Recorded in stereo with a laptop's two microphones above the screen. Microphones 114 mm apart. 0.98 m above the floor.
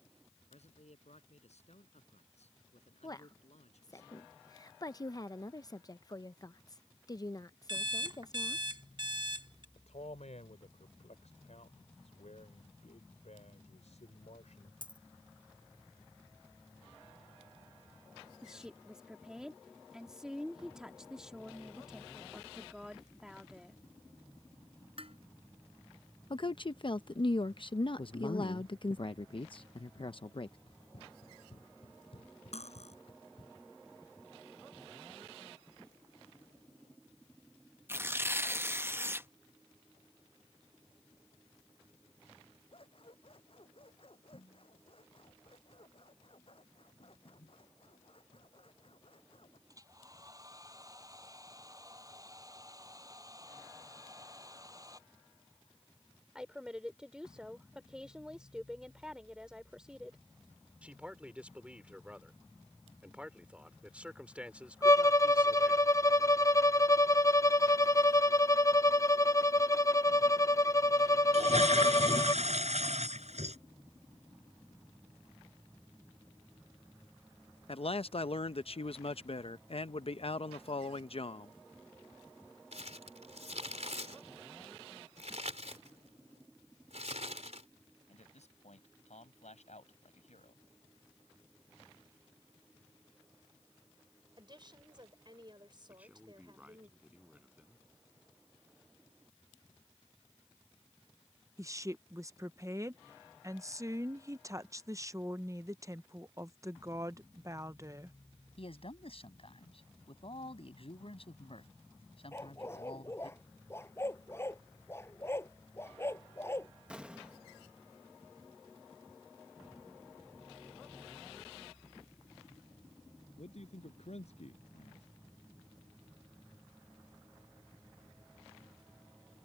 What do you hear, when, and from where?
0.5 s a man speaking: 75° left (ahead or behind)
3.0 s a woman speaking: 35° left (ahead or behind)
7.7 s an alarm clock: 40° right (ahead or behind)
9.8 s a man speaking: 80° left
14.8 s a dropped coin: 45° right (ahead or behind)
18.4 s a woman speaking: 5° right (ahead or behind)
25.0 s dishes clattering: 55° right (ahead or behind)
26.3 s a woman speaking: 45° left (ahead or behind)
28.0 s a man speaking: 50° left (ahead or behind)
30.7 s running footsteps: 55° left (ahead or behind); by 33.5 s 50° left (ahead or behind)
32.5 s cutlery clinking: 70° left (ahead or behind)
37.9 s tearing paper: 20° right (ahead or behind)
42.7 s scissors: 55° left (ahead or behind)
49.7 s a hair dryer: 30° right (ahead or behind)
56.4 s a woman speaking: 5° right (ahead or behind)
60.8 s a man speaking: 10° right (ahead or behind)
64.8 s a violin: 30° left (ahead or behind)
71.3 s a toilet flushing: 75° right (ahead or behind)
77.7 s a man speaking: 55° left (ahead or behind)
82.7 s crumpling: 75° right (ahead or behind)
88.1 s a man speaking: 85° left
94.4 s a woman speaking: 40° right (ahead or behind)
95.9 s a man speaking: 15° right (ahead or behind)
101.6 s a woman speaking: 25° right (ahead or behind)
108.6 s a man speaking: 55° left (ahead or behind)
112.3 s a dog barking: 20° left (ahead or behind)
116.9 s an explosion: 10° right (ahead or behind)
123.4 s a man speaking: 70° left (ahead or behind)